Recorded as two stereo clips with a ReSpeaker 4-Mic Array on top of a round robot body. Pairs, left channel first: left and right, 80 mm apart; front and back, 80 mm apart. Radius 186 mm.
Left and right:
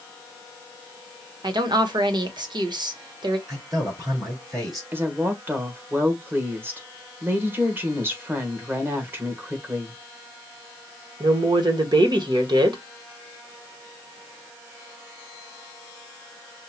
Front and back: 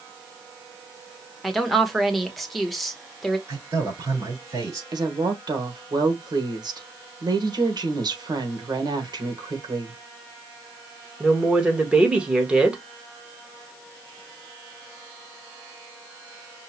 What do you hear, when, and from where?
1.4 s a woman speaking: 90° right, 1.4 m
3.5 s a man speaking: 130° right, 4.5 m
4.9 s a woman speaking: 155° right, 1.7 m
11.2 s a woman speaking: 105° right, 1.6 m